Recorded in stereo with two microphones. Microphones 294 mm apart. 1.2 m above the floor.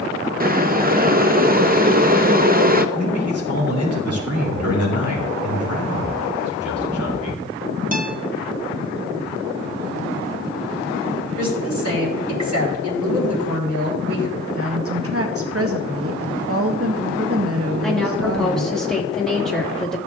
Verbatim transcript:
Maybe he's fallen into the stream during the night and drowned, suggested Chunky. Just the same, except in lieu of the cornmeal, we found some tracks presently and followed them over the meadow. I now propose to state the nature of the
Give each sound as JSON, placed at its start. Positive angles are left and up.
{"t": 0.4, "sound": "boiling", "side_deg": -30, "distance_m": 0.5}
{"t": 3.0, "sound": "a man speaking", "side_deg": -80, "distance_m": 3.0}
{"t": 7.9, "sound": "a guitar", "side_deg": -30, "distance_m": 0.9}
{"t": 11.4, "sound": "a woman speaking", "side_deg": -70, "distance_m": 3.5}
{"t": 14.4, "sound": "a woman speaking", "side_deg": -50, "distance_m": 0.6}
{"t": 17.8, "sound": "a woman speaking", "side_deg": 0, "distance_m": 1.9}